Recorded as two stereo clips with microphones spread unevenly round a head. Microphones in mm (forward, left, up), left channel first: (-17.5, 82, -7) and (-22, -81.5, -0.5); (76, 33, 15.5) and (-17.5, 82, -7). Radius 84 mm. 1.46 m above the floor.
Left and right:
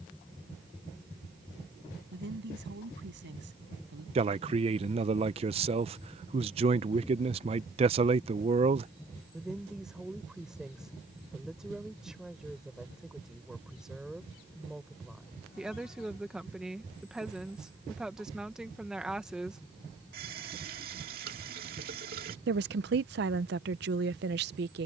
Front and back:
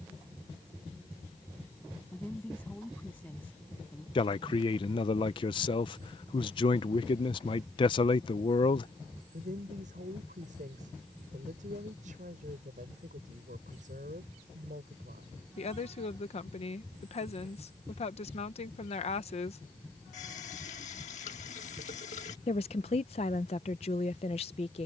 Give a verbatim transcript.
within these holy precincts. Shall I create another like yourself, whose joint wickedness might desolate the world? Within these holy precincts, the literary treasures of antiquity were preserved and multiplied. The other two of the company, the peasants, without dismounting from their asses. There was complete silence after Julia finished speaking.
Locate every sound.
2.1 s a woman speaking: 105° right
4.2 s a man speaking: 45° right
9.3 s a woman speaking: straight behind
15.6 s a woman speaking: 5° right
20.1 s a running tap: 50° right
22.5 s a woman speaking: 65° right